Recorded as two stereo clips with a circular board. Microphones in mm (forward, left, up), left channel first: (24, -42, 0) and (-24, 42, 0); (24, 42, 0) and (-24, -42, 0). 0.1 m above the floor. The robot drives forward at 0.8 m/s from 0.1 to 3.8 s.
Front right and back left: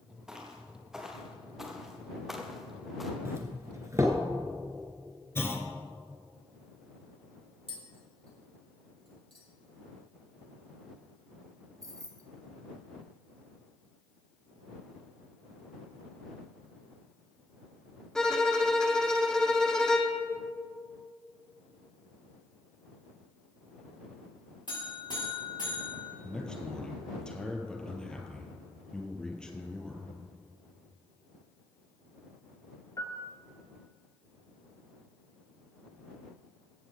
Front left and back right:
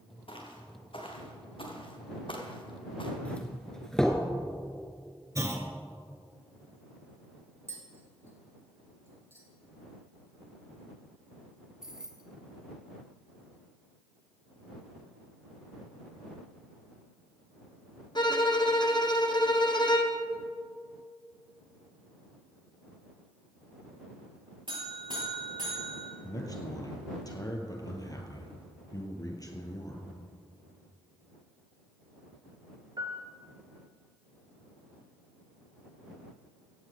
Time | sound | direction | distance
0.3 | footsteps | 35° left | 4 m
3.2 | a doorbell | 120° left | 1.6 m
5.3 | a clunk | 100° right | 1.7 m
7.7 | tapping | 60° right | 4 m
11.8 | keys jangling | 160° left | 1.3 m
18.1 | a violin | 20° left | 1.7 m
24.7 | a buzzer | 95° right | 6.5 m
26.2 | a man speaking | 20° left | 2 m
33.0 | a piano | 100° right | 1.2 m